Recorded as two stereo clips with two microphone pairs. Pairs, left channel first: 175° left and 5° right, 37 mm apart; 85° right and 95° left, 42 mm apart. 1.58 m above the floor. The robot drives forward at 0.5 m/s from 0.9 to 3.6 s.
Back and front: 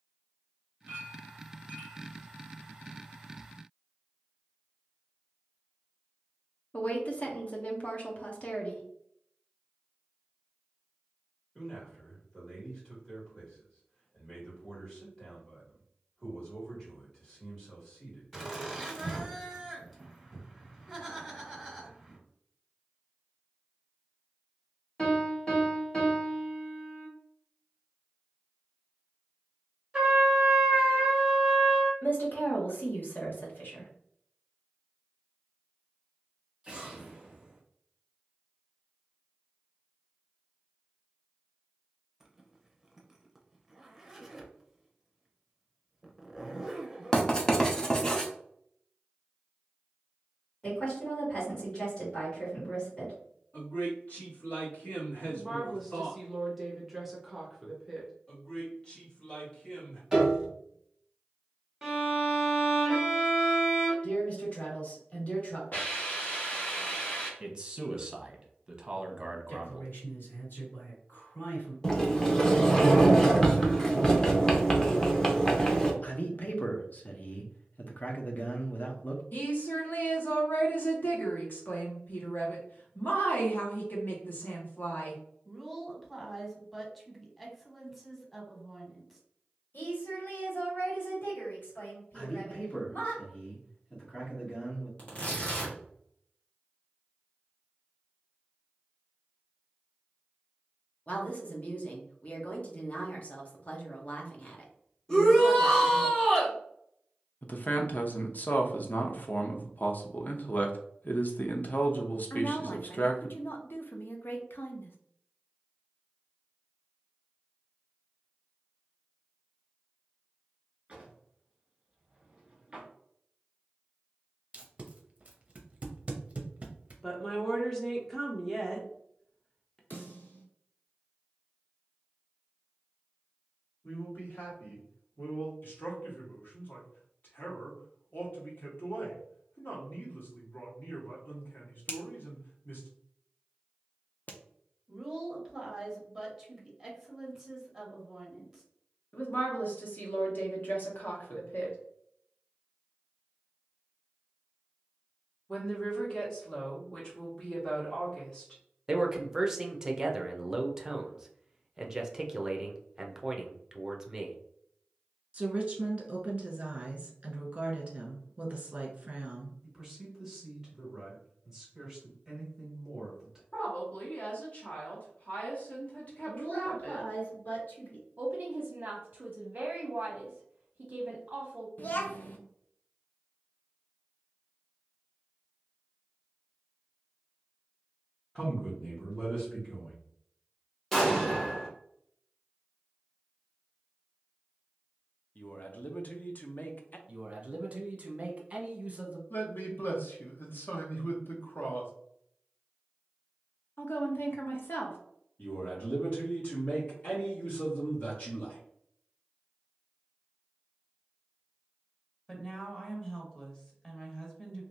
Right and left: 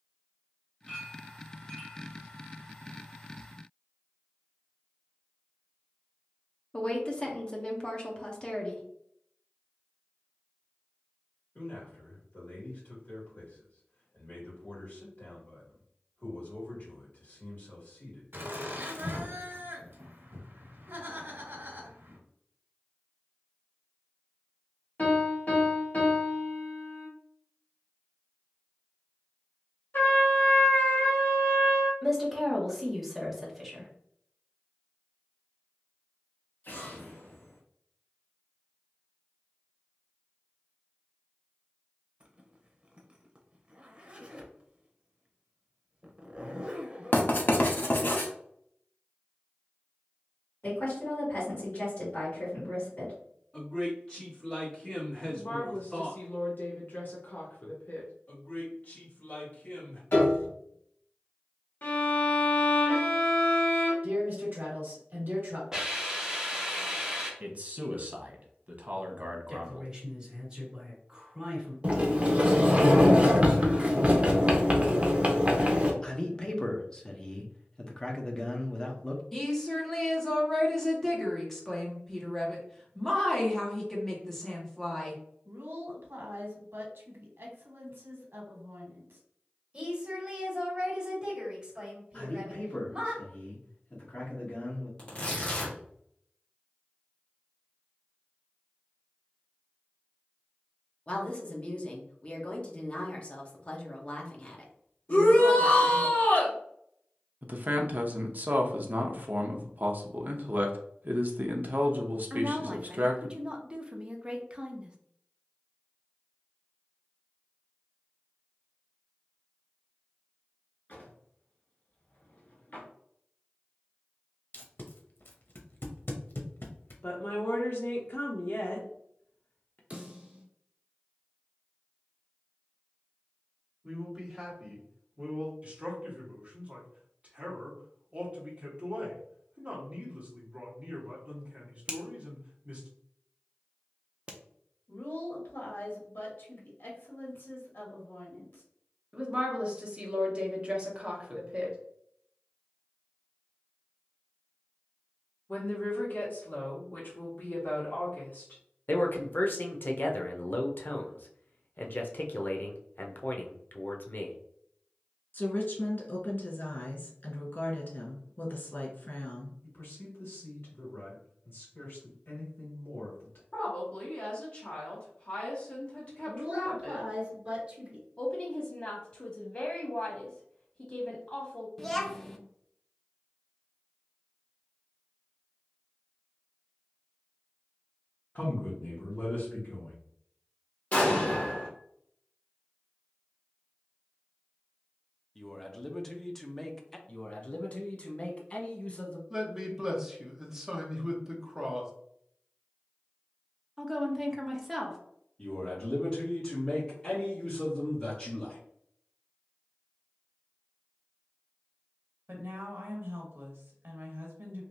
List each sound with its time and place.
0.9 s a clink: 10° right, 1.6 m; by 2.1 s 20° right, 1.1 m
6.7 s a woman speaking: 145° right, 0.8 m
11.6 s a man speaking: 115° right, 1.9 m
18.3 s laughter: 95° left, 1.0 m
25.0 s a piano: 120° right, 1.3 m
29.9 s a trumpet: 70° right, 1.7 m
32.0 s a woman speaking: 175° right, 1.2 m
36.6 s an explosion: 70° right, 1.4 m
42.2 s a zipper: 75° left, 0.7 m
47.1 s writing: 115° right, 0.7 m
50.6 s a woman speaking: 115° right, 1.9 m
53.5 s a man speaking: 150° right, 1.6 m
55.2 s a woman speaking: 95° right, 0.7 m
58.3 s a man speaking: 120° right, 1.9 m
60.1 s a piano: 75° right, 1.1 m
61.8 s a violin: 85° right, 1.7 m
64.0 s a man speaking: 125° left, 1.2 m
65.7 s a hiss: 170° left, 1.3 m
67.4 s a man speaking: 65° left, 0.7 m
69.5 s a man speaking: 165° left, 1.8 m
71.8 s a sliding door: 120° left, 0.6 m
76.0 s a man speaking: 150° right, 0.7 m
79.3 s a woman speaking: 160° right, 1.1 m
85.5 s a woman speaking: 90° left, 1.1 m
89.7 s a woman speaking: 165° left, 1.9 m
92.1 s a man speaking: 130° right, 1.6 m
95.0 s tearing paper: 135° right, 1.3 m
101.1 s a woman speaking: 140° right, 0.9 m
105.1 s a shout: 110° right, 1.5 m
107.4 s a man speaking: 135° left, 0.6 m
112.3 s a woman speaking: 160° left, 0.6 m
120.9 s a drawer: 60° right, 1.4 m
124.5 s tape being pulled: 60° right, 0.6 m
127.0 s a woman speaking: 105° right, 0.7 m
129.9 s a snare drum: 155° left, 1.8 m
133.8 s a man speaking: 175° left, 1.8 m
135.6 s a man speaking: 150° left, 1.3 m
141.9 s a finger snap: 155° left, 0.6 m
144.9 s a woman speaking: 85° right, 1.4 m
149.1 s a woman speaking: 155° left, 1.1 m
155.5 s a woman speaking: 115° right, 1.6 m
158.9 s a man speaking: 80° right, 0.6 m
165.3 s a woman speaking: 55° right, 1.0 m
169.6 s a man speaking: 80° right, 1.6 m
173.5 s a woman speaking: 135° right, 1.5 m
176.2 s a woman speaking: 165° left, 1.8 m
178.2 s a woman speaking: 40° right, 0.6 m
181.8 s a child speaking: 160° right, 0.6 m
188.3 s a man speaking: 120° right, 1.4 m
190.9 s an explosion: 110° right, 1.2 m
195.3 s a man speaking: 160° right, 0.6 m
197.1 s a man speaking: 40° right, 0.8 m
199.3 s a man speaking: 175° left, 0.9 m
203.8 s a woman speaking: 175° right, 0.9 m
205.4 s a man speaking: 145° right, 1.0 m
212.3 s a woman speaking: 105° left, 1.2 m